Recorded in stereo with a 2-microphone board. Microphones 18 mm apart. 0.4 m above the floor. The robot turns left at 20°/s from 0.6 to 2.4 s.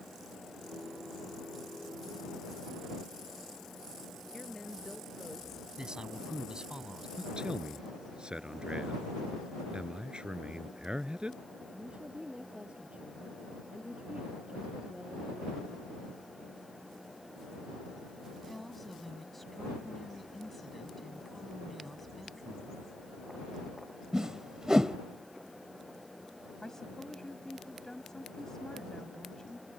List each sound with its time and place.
4.3 s a woman speaking: 10° left (ahead or behind)
5.8 s a man speaking: 45° right (ahead or behind)
7.2 s a man speaking: 60° right (ahead or behind)
11.7 s a woman speaking: 75° right (ahead or behind)
18.4 s a woman speaking: 5° left (ahead or behind)
24.1 s a whoosh: 40° right (ahead or behind)
26.6 s a woman speaking: 30° left (ahead or behind)